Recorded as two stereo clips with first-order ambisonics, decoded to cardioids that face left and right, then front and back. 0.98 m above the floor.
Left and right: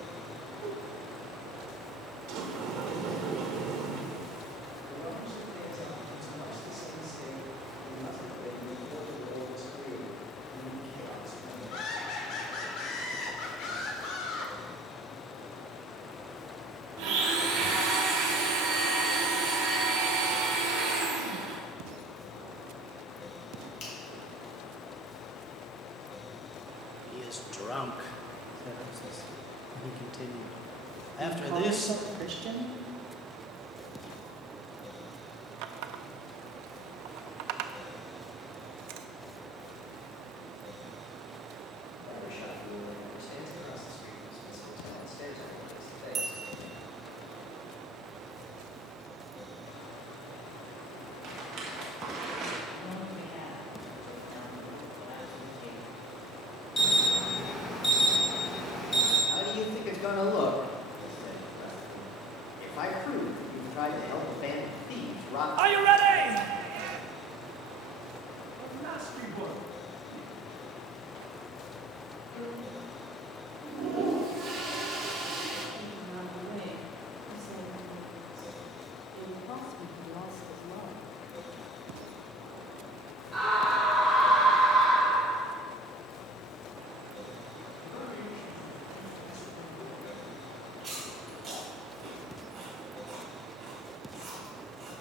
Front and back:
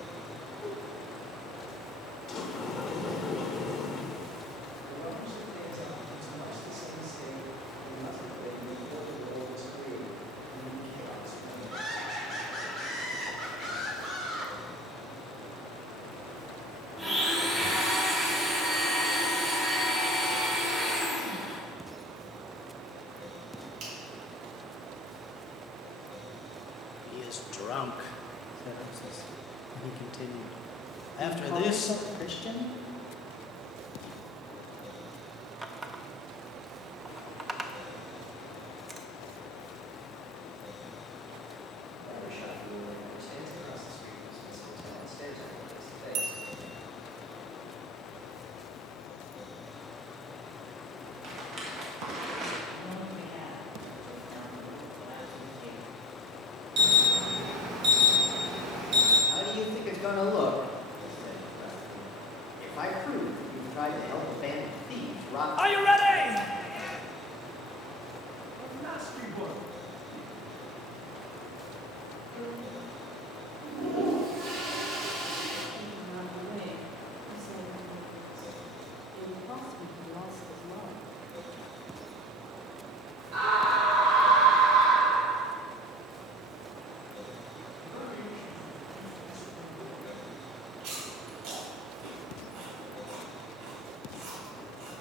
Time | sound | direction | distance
0.6 | a whoosh | 95° right | 1.9 m
2.3 | a sliding door | 65° right | 1.1 m
4.8 | a man speaking | 160° left | 3.5 m
11.7 | laughter | 115° left | 2.5 m
17.0 | a blender | 95° right | 2 m
23.8 | a finger snap | 140° left | 1.7 m
27.1 | a man speaking | 20° left | 0.6 m
31.2 | a woman speaking | 65° right | 0.9 m
35.6 | a running tap | 105° right | 0.5 m
42.0 | a man speaking | 115° left | 3.5 m
46.1 | a bell | 155° right | 1.2 m
51.2 | a rattle | 130° right | 1.6 m
52.7 | a man speaking | 80° left | 3 m
56.8 | an alarm | 160° left | 2 m
59.3 | a man speaking | 70° left | 1.9 m
65.6 | a shout | 85° right | 0.6 m
68.6 | a man speaking | 120° right | 1.5 m
72.3 | a violin | 90° left | 4 m
73.6 | a toilet flushing | 145° right | 2 m
75.8 | a woman speaking | 145° right | 2.5 m
79.5 | a woman speaking | 75° left | 1.2 m
83.3 | a scream | 175° left | 4 m
87.8 | a man speaking | 95° left | 2.5 m
90.8 | chewing | 160° right | 3 m